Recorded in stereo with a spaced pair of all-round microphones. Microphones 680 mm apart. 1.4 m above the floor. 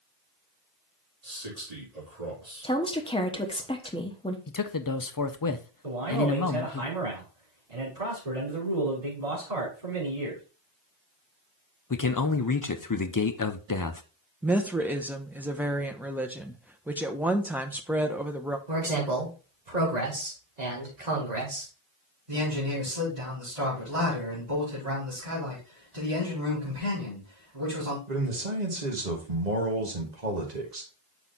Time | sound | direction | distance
1.2 | a man speaking | 65° right (ahead or behind) | 3 m
2.6 | a woman speaking | 10° left (ahead or behind) | 1.0 m
4.5 | a man speaking | 35° left (ahead or behind) | 0.5 m
5.8 | a man speaking | 70° right (ahead or behind) | 3.5 m
11.9 | a man speaking | 30° left (ahead or behind) | 0.6 m
14.4 | a woman speaking | centre (ahead or behind) | 0.7 m
18.7 | a man speaking | 80° right | 2.5 m
22.3 | a man speaking | 75° right (ahead or behind) | 4.5 m
28.1 | a man speaking | 80° right | 1.7 m